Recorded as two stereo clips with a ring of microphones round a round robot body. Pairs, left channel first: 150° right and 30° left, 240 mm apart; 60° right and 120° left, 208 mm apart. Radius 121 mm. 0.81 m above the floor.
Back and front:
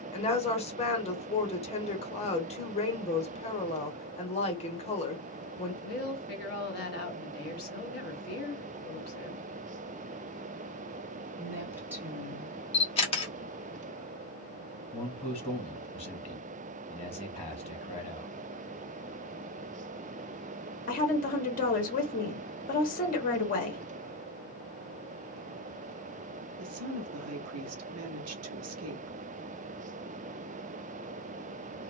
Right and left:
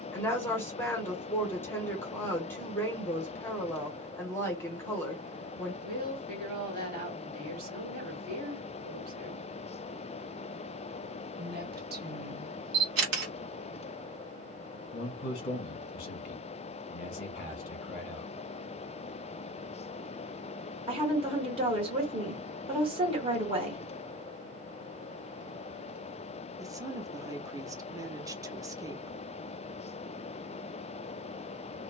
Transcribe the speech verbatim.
And as our span athwart a tender cloud, two rainbows parallel and like in color, when we'll figure all that out in a day or so, never fear. Neptune. One post only, Suki, and as they passed, I cried out. I haven't the hundred dollars with me, but I'll send it right away. The son of the high priest managed to escape.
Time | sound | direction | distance
0.1 | a woman speaking | 125° right | 1.0 m
5.8 | a woman speaking | 165° left | 1.7 m
11.4 | a woman speaking | 110° left | 1.2 m
12.7 | a camera shutter | 145° left | 1.4 m
14.9 | a man speaking | 90° right | 0.9 m
20.9 | a woman speaking | 175° left | 1.1 m
26.6 | a woman speaking | 45° left | 0.7 m